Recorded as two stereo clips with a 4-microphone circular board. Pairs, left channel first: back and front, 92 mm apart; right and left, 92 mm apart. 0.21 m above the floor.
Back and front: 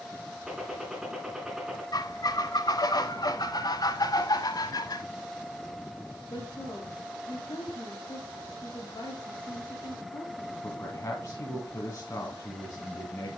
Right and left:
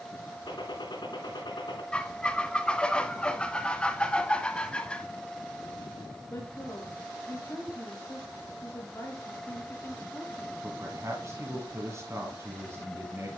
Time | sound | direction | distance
0.5 | a gunshot | 85° right | 2.5 m
1.9 | a squeak | 165° right | 0.7 m
6.3 | a woman speaking | 145° right | 4 m
10.6 | a man speaking | 135° left | 1.8 m